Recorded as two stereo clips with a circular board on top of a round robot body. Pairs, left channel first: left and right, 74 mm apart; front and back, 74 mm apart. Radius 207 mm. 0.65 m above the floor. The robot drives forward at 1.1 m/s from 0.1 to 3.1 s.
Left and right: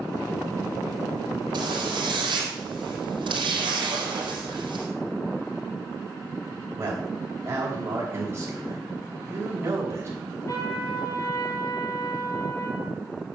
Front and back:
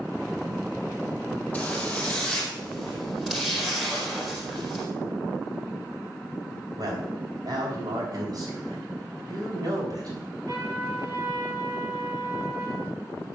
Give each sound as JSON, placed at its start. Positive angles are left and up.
{"t": 1.5, "sound": "a zipper", "azimuth_deg": -75, "distance_m": 5.0}
{"t": 6.7, "sound": "a man speaking", "azimuth_deg": -150, "distance_m": 6.5}
{"t": 10.5, "sound": "a trumpet", "azimuth_deg": 145, "distance_m": 7.5}